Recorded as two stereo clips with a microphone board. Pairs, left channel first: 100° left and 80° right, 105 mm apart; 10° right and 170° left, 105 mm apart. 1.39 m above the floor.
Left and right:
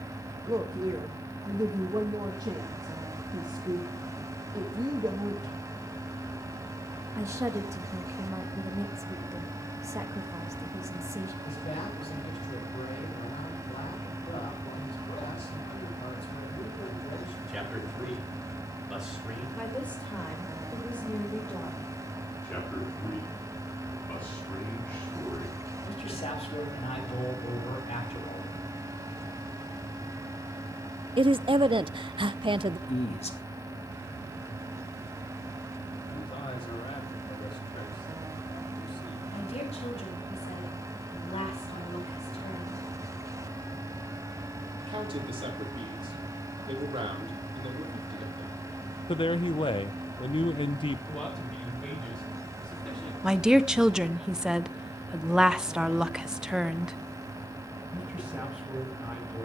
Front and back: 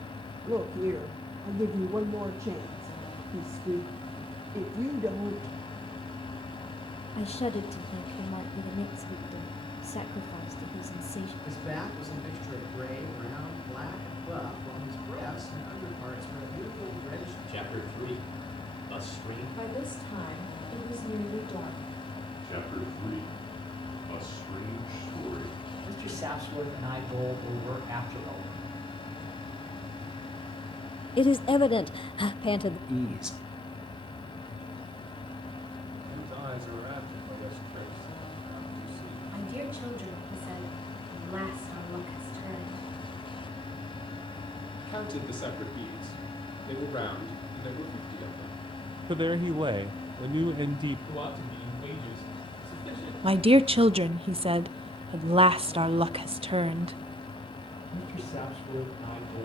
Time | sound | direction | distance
0.5 | a woman speaking | 130° right | 1.5 m
7.2 | a woman speaking | 15° right | 1.6 m
11.4 | a man speaking | 80° left | 6 m
17.5 | a man speaking | 5° left | 9.5 m
19.6 | a woman speaking | 25° left | 5.5 m
22.4 | a man speaking | 25° left | 4 m
25.8 | a man speaking | 115° left | 7 m
31.2 | a woman speaking | 45° right | 0.5 m
32.9 | a man speaking | 85° left | 1.8 m
36.1 | a man speaking | 135° left | 3 m
39.3 | a woman speaking | 95° left | 7 m
44.8 | a man speaking | 50° right | 4.5 m
49.1 | a man speaking | 130° left | 0.6 m
51.1 | a man speaking | 20° left | 6.5 m
53.2 | a woman speaking | 165° right | 0.6 m
57.9 | a man speaking | 5° right | 9 m